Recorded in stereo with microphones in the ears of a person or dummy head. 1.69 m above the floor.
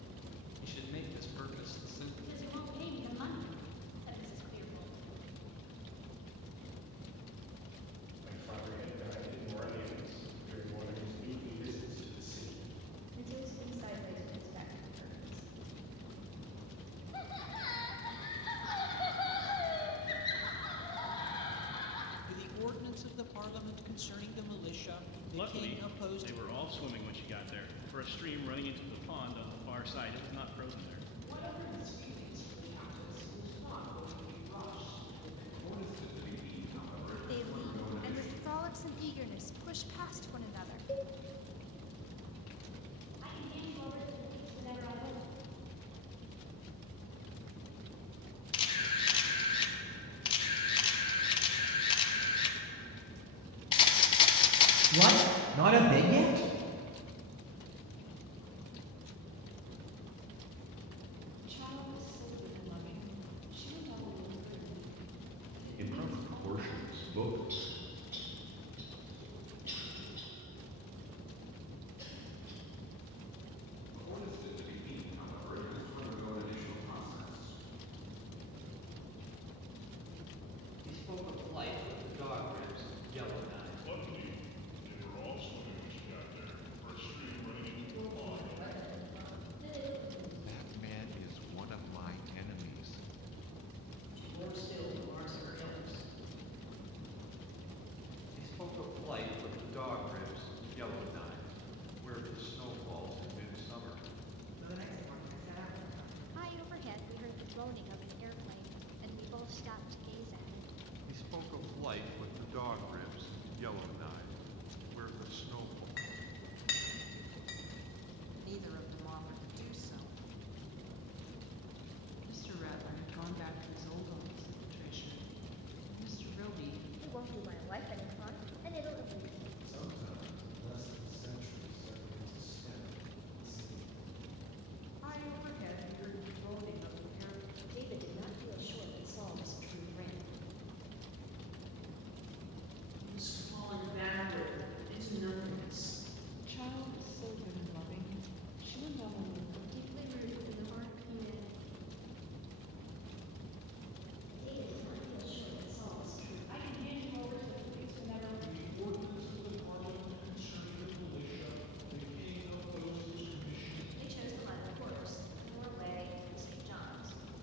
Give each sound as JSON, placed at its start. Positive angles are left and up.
{"t": 0.6, "sound": "a man speaking", "side_deg": 65, "distance_m": 1.2}
{"t": 2.2, "sound": "a woman speaking", "side_deg": 85, "distance_m": 1.8}
{"t": 8.2, "sound": "a man speaking", "side_deg": -5, "distance_m": 5.0}
{"t": 13.2, "sound": "a woman speaking", "side_deg": -35, "distance_m": 1.5}
{"t": 17.1, "sound": "laughter", "side_deg": 20, "distance_m": 1.2}
{"t": 22.3, "sound": "a man speaking", "side_deg": 85, "distance_m": 0.7}
{"t": 25.4, "sound": "a man speaking", "side_deg": 50, "distance_m": 0.6}
{"t": 31.2, "sound": "a woman speaking", "side_deg": 20, "distance_m": 5.0}
{"t": 35.5, "sound": "a man speaking", "side_deg": 45, "distance_m": 1.6}
{"t": 37.3, "sound": "a woman speaking", "side_deg": 70, "distance_m": 0.6}
{"t": 40.9, "sound": "a cowbell", "side_deg": 5, "distance_m": 0.8}
{"t": 43.2, "sound": "a woman speaking", "side_deg": 0, "distance_m": 4.0}
{"t": 48.5, "sound": "a camera shutter", "side_deg": 25, "distance_m": 0.7}
{"t": 54.9, "sound": "a man speaking", "side_deg": -50, "distance_m": 1.0}
{"t": 61.4, "sound": "a woman speaking", "side_deg": -35, "distance_m": 3.5}
{"t": 65.8, "sound": "a man speaking", "side_deg": -50, "distance_m": 1.1}
{"t": 67.5, "sound": "a cough", "side_deg": -10, "distance_m": 4.5}
{"t": 73.9, "sound": "a man speaking", "side_deg": 45, "distance_m": 3.0}
{"t": 80.8, "sound": "a man speaking", "side_deg": 0, "distance_m": 4.0}
{"t": 83.8, "sound": "a man speaking", "side_deg": 30, "distance_m": 2.5}
{"t": 87.8, "sound": "a woman speaking", "side_deg": -30, "distance_m": 3.0}
{"t": 90.5, "sound": "a man speaking", "side_deg": 45, "distance_m": 0.5}
{"t": 94.2, "sound": "a man speaking", "side_deg": 30, "distance_m": 3.0}
{"t": 98.3, "sound": "a man speaking", "side_deg": 5, "distance_m": 2.5}
{"t": 104.6, "sound": "a man speaking", "side_deg": -50, "distance_m": 1.8}
{"t": 106.3, "sound": "a woman speaking", "side_deg": -60, "distance_m": 0.6}
{"t": 111.1, "sound": "a man speaking", "side_deg": -75, "distance_m": 0.9}
{"t": 116.0, "sound": "a clink", "side_deg": 40, "distance_m": 1.0}
{"t": 118.4, "sound": "a woman speaking", "side_deg": -80, "distance_m": 1.0}
{"t": 122.3, "sound": "a woman speaking", "side_deg": 55, "distance_m": 1.2}
{"t": 127.0, "sound": "a woman speaking", "side_deg": 5, "distance_m": 1.1}
{"t": 129.6, "sound": "a man speaking", "side_deg": 5, "distance_m": 5.0}
{"t": 135.0, "sound": "a woman speaking", "side_deg": 65, "distance_m": 1.6}
{"t": 137.6, "sound": "a woman speaking", "side_deg": 15, "distance_m": 1.4}
{"t": 143.0, "sound": "a woman speaking", "side_deg": -55, "distance_m": 3.5}
{"t": 146.4, "sound": "a woman speaking", "side_deg": 10, "distance_m": 1.5}
{"t": 149.7, "sound": "a woman speaking", "side_deg": -55, "distance_m": 1.4}
{"t": 154.3, "sound": "a woman speaking", "side_deg": 30, "distance_m": 2.5}
{"t": 156.5, "sound": "a woman speaking", "side_deg": 0, "distance_m": 4.0}
{"t": 158.4, "sound": "a man speaking", "side_deg": 40, "distance_m": 2.5}
{"t": 164.0, "sound": "a woman speaking", "side_deg": -70, "distance_m": 2.5}